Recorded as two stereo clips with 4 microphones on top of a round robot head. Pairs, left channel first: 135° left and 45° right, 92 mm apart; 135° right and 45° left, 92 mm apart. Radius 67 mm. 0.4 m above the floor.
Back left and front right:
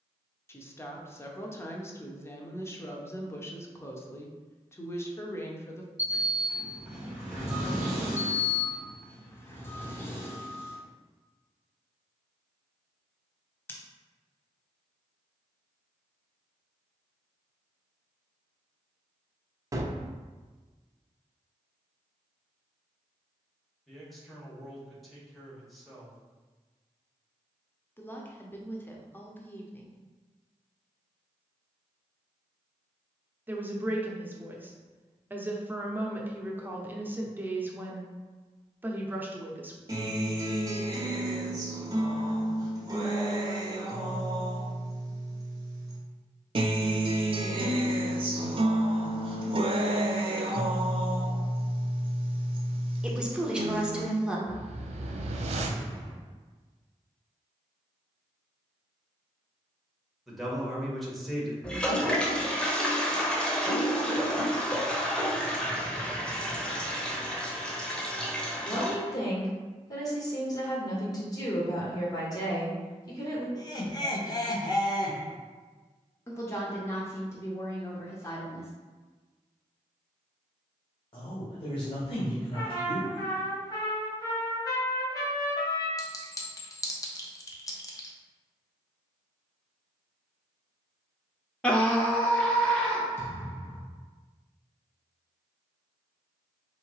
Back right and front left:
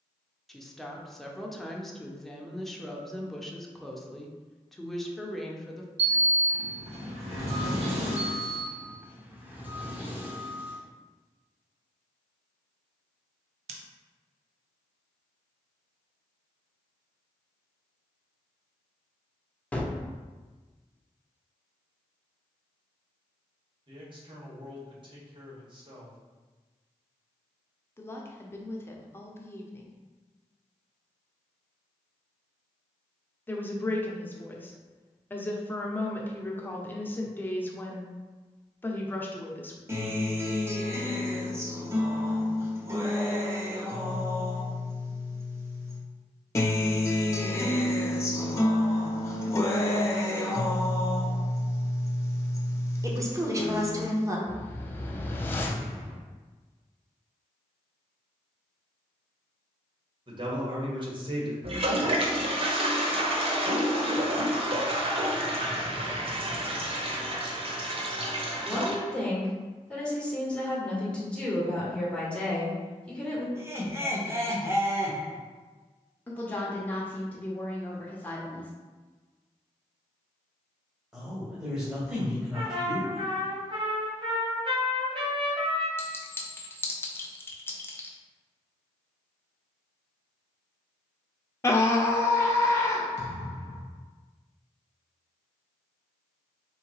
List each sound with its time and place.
0.5 s a woman speaking: 145° left, 0.8 m
6.0 s a sliding door: 35° left, 1.9 m
8.2 s a sliding door: 100° left, 1.2 m
13.7 s scissors: 65° left, 0.7 m
19.7 s a gunshot: 65° right, 0.8 m
23.9 s a man speaking: 45° left, 1.9 m
28.0 s a woman speaking: 175° right, 0.8 m
33.5 s a woman speaking: 90° right, 0.8 m
39.9 s a guitar: 5° right, 1.3 m
46.5 s a guitar: 70° right, 0.8 m
53.0 s a woman speaking: 30° left, 0.9 m
54.5 s a whoosh: 60° right, 0.6 m
60.3 s a man speaking: 45° left, 1.6 m
61.6 s a toilet flushing: 55° left, 0.9 m
68.6 s a woman speaking: 155° left, 1.7 m
73.5 s laughter: 105° left, 1.4 m
76.3 s a woman speaking: 165° left, 0.8 m
81.1 s a man speaking: 120° left, 2.0 m
82.5 s a trumpet: 80° left, 1.4 m
86.0 s a clink: 170° left, 0.9 m
91.6 s a scream: 155° right, 0.8 m
93.2 s a thud: 65° left, 1.7 m